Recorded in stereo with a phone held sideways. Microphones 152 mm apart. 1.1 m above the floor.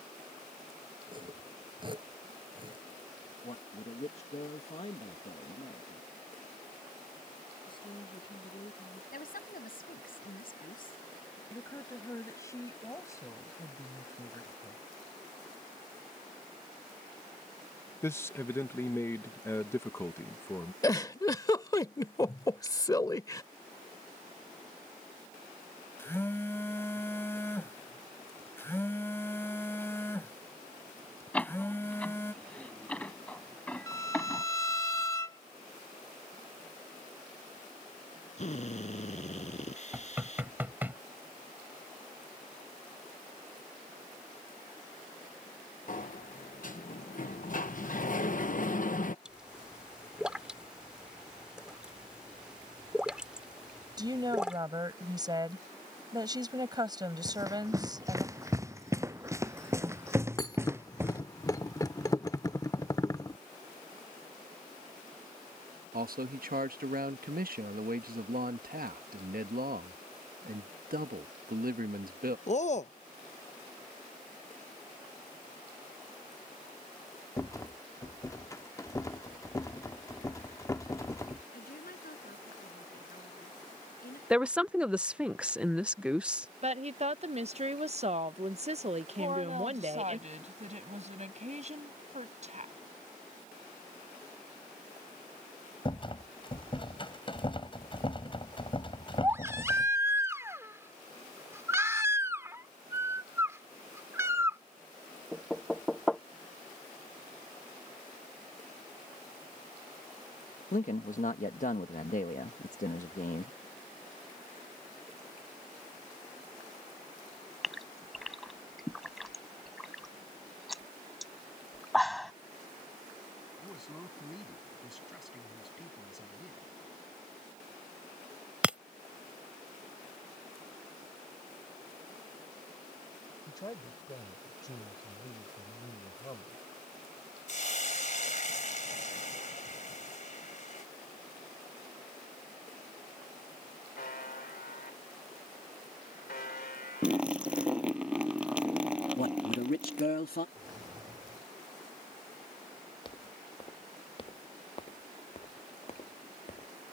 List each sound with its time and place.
1.1 s sawing: 30° right (ahead or behind)
3.4 s a man speaking: 45° left (ahead or behind)
7.7 s a woman speaking: 30° left (ahead or behind)
9.1 s a woman speaking: 70° left (ahead or behind)
11.5 s a woman speaking: 20° left (ahead or behind)
18.0 s a man speaking: 15° left (ahead or behind)
20.8 s a giggle: 25° left (ahead or behind)
26.0 s a phone buzzing: 15° left (ahead or behind)
31.3 s a door slam: 10° left (ahead or behind)
33.9 s a violin: 20° left (ahead or behind)
38.4 s a drill: 50° left (ahead or behind)
39.9 s knocking: 10° right (ahead or behind)
45.9 s a sliding door: 60° left (ahead or behind)
49.2 s a pop: 5° right (ahead or behind)
54.0 s a woman speaking: 25° right (ahead or behind)
57.2 s running footsteps: 20° right (ahead or behind); by 61.2 s 15° right (ahead or behind)
60.4 s a thud: 25° left (ahead or behind)
65.9 s a man speaking: 70° right (ahead or behind)
72.5 s a man speaking: 50° left (ahead or behind)
77.4 s a rattle: 20° left (ahead or behind)
81.5 s a woman speaking: 75° left (ahead or behind)
84.3 s a woman speaking: 5° right (ahead or behind)
86.6 s a woman speaking: 45° right (ahead or behind)
89.2 s a woman speaking: 50° right (ahead or behind)
95.8 s a rattle: 35° left (ahead or behind)
99.2 s a baby crying: 15° right (ahead or behind)
105.3 s knocking: centre (ahead or behind)
110.7 s a man speaking: 55° left (ahead or behind)
117.6 s a gasp: centre (ahead or behind)
123.6 s a man speaking: centre (ahead or behind)
128.6 s breaking glass: 10° right (ahead or behind)
133.5 s a man speaking: 25° left (ahead or behind)
137.5 s a hiss: 55° left (ahead or behind)
144.0 s a buzzer: 85° left
147.0 s a splash: 5° right (ahead or behind)
149.2 s a man speaking: 75° left (ahead or behind)
150.6 s a drawer: 25° right (ahead or behind)
153.1 s footsteps: 35° left (ahead or behind); by 156.7 s 55° left (ahead or behind)